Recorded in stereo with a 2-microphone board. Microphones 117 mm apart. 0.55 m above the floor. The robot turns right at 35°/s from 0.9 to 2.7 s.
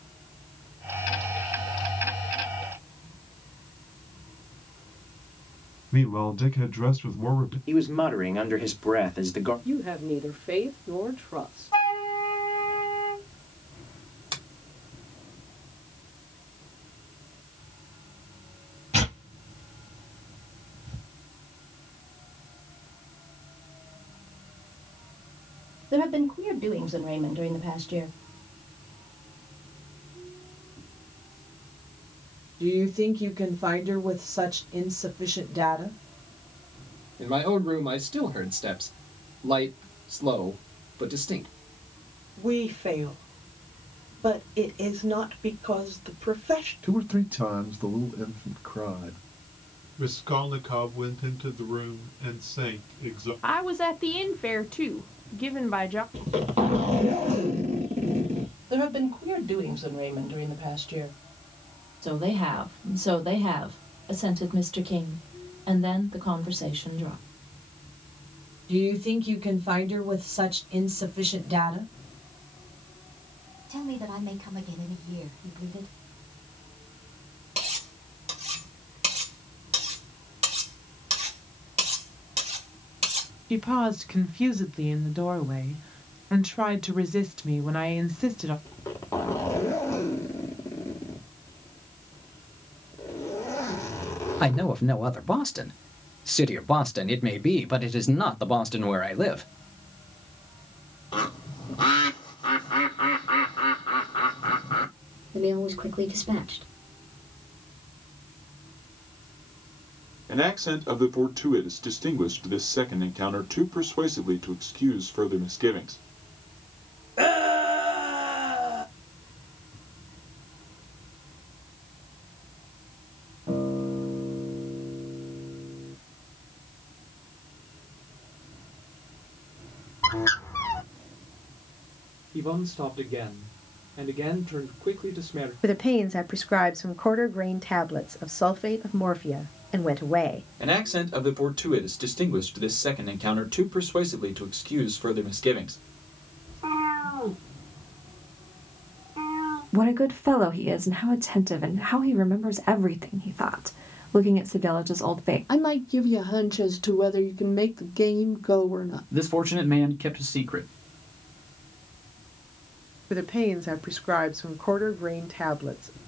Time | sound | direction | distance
5.9 | a man speaking | 10° left (ahead or behind) | 1.6 m
7.7 | a man speaking | centre (ahead or behind) | 1.2 m
9.7 | a woman speaking | 10° right (ahead or behind) | 1.0 m
11.7 | a flute | 45° left (ahead or behind) | 0.5 m
14.3 | a finger snap | 50° right (ahead or behind) | 1.2 m
18.9 | tearing paper | 70° right (ahead or behind) | 2.5 m
25.9 | a woman speaking | 70° right (ahead or behind) | 2.5 m
32.6 | a woman speaking | 30° right (ahead or behind) | 1.1 m
37.2 | a man speaking | 50° right (ahead or behind) | 1.8 m
42.4 | a woman speaking | 70° right (ahead or behind) | 2.5 m
46.8 | a man speaking | 15° right (ahead or behind) | 1.0 m
50.0 | a man speaking | 50° right (ahead or behind) | 2.5 m
53.4 | a woman speaking | 10° left (ahead or behind) | 0.6 m
56.1 | a zipper | 80° right | 1.9 m
58.7 | a woman speaking | 50° right (ahead or behind) | 2.5 m
62.0 | a woman speaking | 55° right (ahead or behind) | 2 m
68.7 | a woman speaking | 60° right (ahead or behind) | 2.5 m
73.7 | a woman speaking | 45° right (ahead or behind) | 2.5 m
77.6 | cutlery clinking | 70° right (ahead or behind) | 1.3 m
83.5 | a woman speaking | 5° right (ahead or behind) | 0.9 m
88.7 | a zipper | 25° left (ahead or behind) | 1.1 m
94.4 | a man speaking | 5° left (ahead or behind) | 0.7 m
101.1 | a bird | 40° left (ahead or behind) | 1.2 m
105.3 | a woman speaking | 65° right (ahead or behind) | 2.5 m
110.3 | a man speaking | 35° right (ahead or behind) | 1.2 m
117.2 | a shout | 50° right (ahead or behind) | 1.6 m
123.5 | a guitar | 85° right | 1.8 m
130.0 | a bird | 20° left (ahead or behind) | 0.8 m
132.3 | a man speaking | 50° right (ahead or behind) | 1.3 m
135.6 | a woman speaking | 5° left (ahead or behind) | 0.7 m
140.6 | a man speaking | 40° right (ahead or behind) | 1.8 m
146.5 | a cat meowing | 50° right (ahead or behind) | 1.2 m
149.7 | a woman speaking | 20° right (ahead or behind) | 0.8 m
155.5 | a woman speaking | 30° left (ahead or behind) | 0.7 m
159.1 | a man speaking | 20° right (ahead or behind) | 1.0 m
163.1 | a woman speaking | 10° right (ahead or behind) | 0.7 m